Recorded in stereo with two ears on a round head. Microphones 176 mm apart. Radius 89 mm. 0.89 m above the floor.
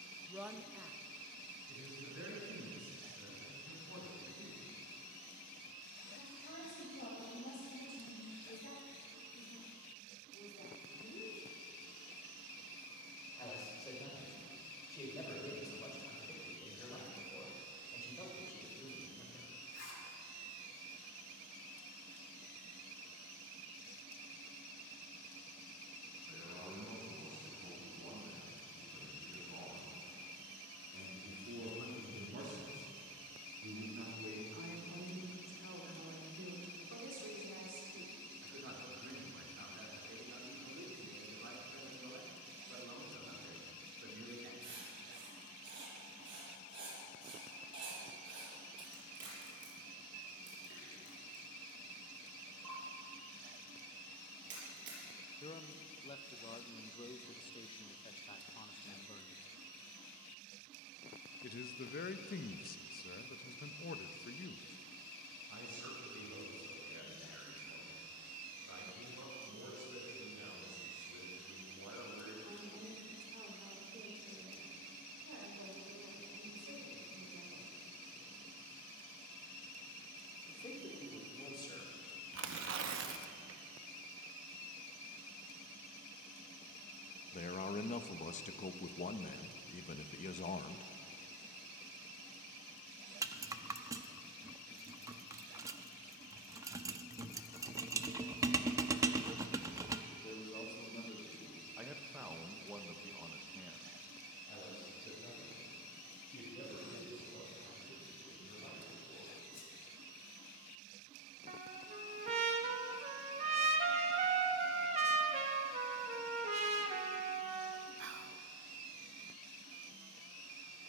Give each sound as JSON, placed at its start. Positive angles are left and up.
{"t": 0.3, "sound": "a woman speaking", "side_deg": -10, "distance_m": 0.9}
{"t": 1.7, "sound": "a man speaking", "side_deg": -85, "distance_m": 5.0}
{"t": 6.1, "sound": "a woman speaking", "side_deg": 50, "distance_m": 4.5}
{"t": 8.4, "sound": "a woman speaking", "side_deg": 50, "distance_m": 2.0}
{"t": 13.4, "sound": "a man speaking", "side_deg": 20, "distance_m": 4.0}
{"t": 19.7, "sound": "a zipper", "side_deg": 75, "distance_m": 3.0}
{"t": 26.2, "sound": "a man speaking", "side_deg": -85, "distance_m": 4.5}
{"t": 30.9, "sound": "a man speaking", "side_deg": -70, "distance_m": 2.5}
{"t": 34.5, "sound": "a woman speaking", "side_deg": -65, "distance_m": 2.5}
{"t": 36.9, "sound": "a woman speaking", "side_deg": -75, "distance_m": 2.0}
{"t": 38.4, "sound": "a man speaking", "side_deg": -65, "distance_m": 3.0}
{"t": 44.6, "sound": "writing", "side_deg": -60, "distance_m": 4.5}
{"t": 48.9, "sound": "a crack", "side_deg": -60, "distance_m": 4.0}
{"t": 55.4, "sound": "a man speaking", "side_deg": 25, "distance_m": 0.5}
{"t": 61.4, "sound": "a man speaking", "side_deg": 50, "distance_m": 0.5}
{"t": 65.5, "sound": "a man speaking", "side_deg": -85, "distance_m": 4.0}
{"t": 72.4, "sound": "a woman speaking", "side_deg": -30, "distance_m": 2.5}
{"t": 75.2, "sound": "a woman speaking", "side_deg": -80, "distance_m": 3.0}
{"t": 80.5, "sound": "a man speaking", "side_deg": 25, "distance_m": 2.0}
{"t": 82.3, "sound": "tearing paper", "side_deg": -70, "distance_m": 0.9}
{"t": 87.3, "sound": "a man speaking", "side_deg": 40, "distance_m": 0.6}
{"t": 93.2, "sound": "a rattle", "side_deg": -15, "distance_m": 0.5}
{"t": 100.1, "sound": "a man speaking", "side_deg": 25, "distance_m": 1.4}
{"t": 101.8, "sound": "a man speaking", "side_deg": -10, "distance_m": 0.8}
{"t": 104.5, "sound": "a man speaking", "side_deg": 30, "distance_m": 4.5}
{"t": 109.5, "sound": "a whoosh", "side_deg": 75, "distance_m": 2.5}
{"t": 111.5, "sound": "a trumpet", "side_deg": -35, "distance_m": 0.9}
{"t": 118.0, "sound": "whispering", "side_deg": -65, "distance_m": 0.8}